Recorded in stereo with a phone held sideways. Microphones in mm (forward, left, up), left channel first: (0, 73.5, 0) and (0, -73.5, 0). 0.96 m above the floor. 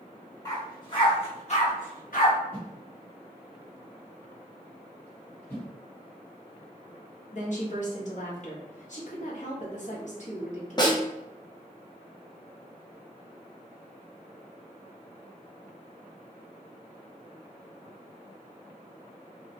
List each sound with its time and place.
0.5 s a dog barking: 25° left (ahead or behind), 1.2 m; by 2.4 s 70° left (ahead or behind), 0.9 m
2.5 s a whoosh: 15° left (ahead or behind), 1.3 m
7.3 s a woman speaking: 55° left (ahead or behind), 1.0 m
10.8 s a snare drum: 30° left (ahead or behind), 0.9 m